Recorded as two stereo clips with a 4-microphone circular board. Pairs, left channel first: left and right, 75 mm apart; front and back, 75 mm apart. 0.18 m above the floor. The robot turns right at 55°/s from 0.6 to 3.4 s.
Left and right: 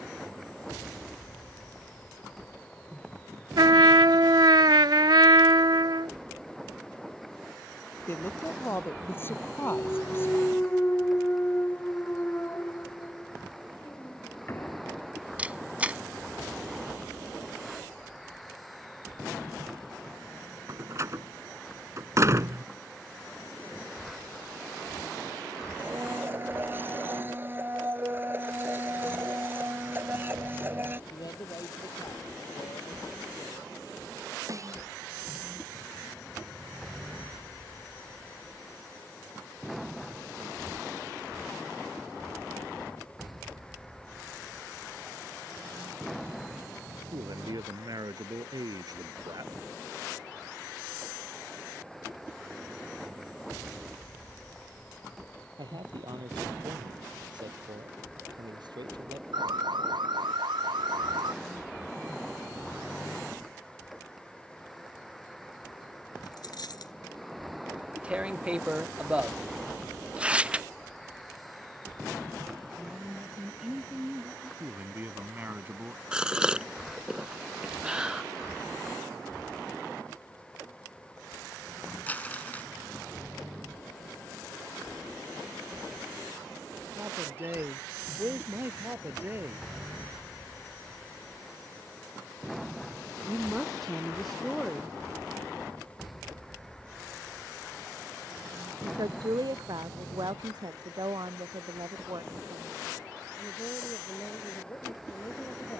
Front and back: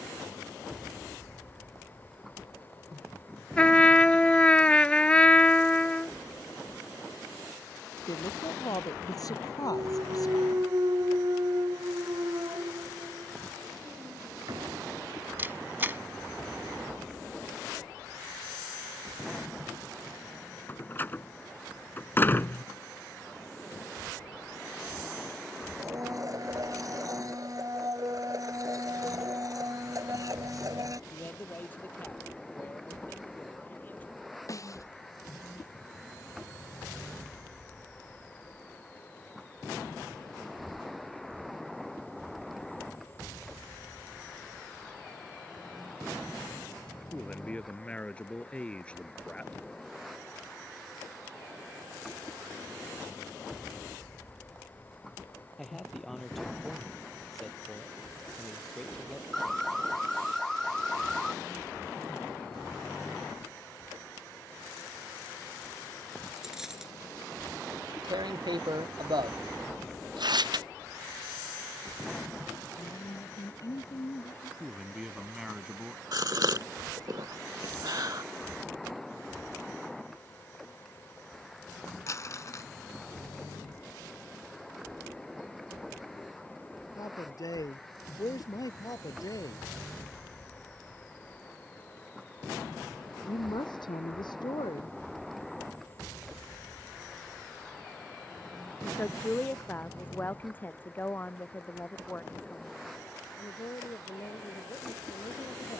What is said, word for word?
They looked at Robert with surprise for some time. Will then be of a marriageable age, the brat. I have the honor to inform you, said Forrest, and he was greatly gratified. Tearing paper above. Will then be of a marriageable Papa Day, where's my Papa Day? You must tell me the story. And so Julia Cloud was well content to go on with her beloved work of penmanship, and the verity of the men who had witnessed her labor of the day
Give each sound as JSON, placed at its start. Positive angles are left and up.
{"t": 3.6, "sound": "a trumpet", "azimuth_deg": -75}
{"t": 8.1, "sound": "a woman speaking", "azimuth_deg": 30}
{"t": 9.6, "sound": "a clunk", "azimuth_deg": 150}
{"t": 15.4, "sound": "a camera shutter", "azimuth_deg": -145}
{"t": 20.7, "sound": "a door slam", "azimuth_deg": -55}
{"t": 25.8, "sound": "a blender", "azimuth_deg": -150}
{"t": 31.1, "sound": "a man speaking", "azimuth_deg": 65}
{"t": 34.5, "sound": "a snare drum", "azimuth_deg": -45}
{"t": 47.1, "sound": "a man speaking", "azimuth_deg": -75}
{"t": 55.6, "sound": "a man speaking", "azimuth_deg": -90}
{"t": 59.3, "sound": "an alarm", "azimuth_deg": -90}
{"t": 66.2, "sound": "a dropped coin", "azimuth_deg": 95}
{"t": 67.7, "sound": "tearing paper", "azimuth_deg": -165}
{"t": 72.8, "sound": "a woman speaking", "azimuth_deg": -5}
{"t": 74.6, "sound": "a man speaking", "azimuth_deg": -110}
{"t": 76.1, "sound": "a gasp", "azimuth_deg": -165}
{"t": 82.1, "sound": "crumpling", "azimuth_deg": 30}
{"t": 87.0, "sound": "a man speaking", "azimuth_deg": -30}
{"t": 93.2, "sound": "a woman speaking", "azimuth_deg": 5}
{"t": 98.8, "sound": "a woman speaking", "azimuth_deg": -65}
{"t": 103.4, "sound": "a woman speaking", "azimuth_deg": 35}